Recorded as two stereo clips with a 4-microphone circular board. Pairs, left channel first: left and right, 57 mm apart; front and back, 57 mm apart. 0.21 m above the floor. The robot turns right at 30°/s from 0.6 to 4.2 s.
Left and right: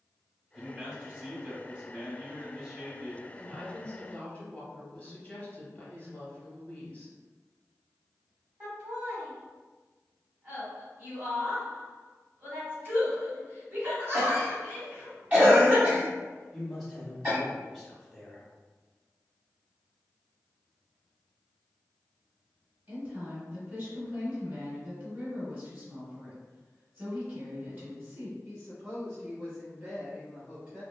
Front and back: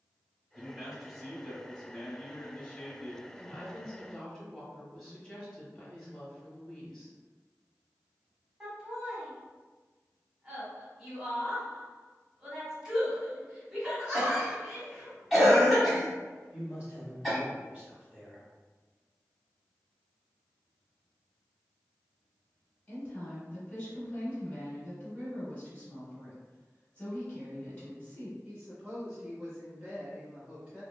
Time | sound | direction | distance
0.6 | a man speaking | 105° right | 1.0 m
3.3 | a woman speaking | 55° left | 1.2 m
8.6 | laughter | 110° right | 1.5 m
14.1 | a cough | 95° right | 1.5 m
16.5 | a man speaking | straight behind | 1.1 m
22.9 | a woman speaking | 55° right | 1.3 m
28.4 | a woman speaking | 145° right | 1.2 m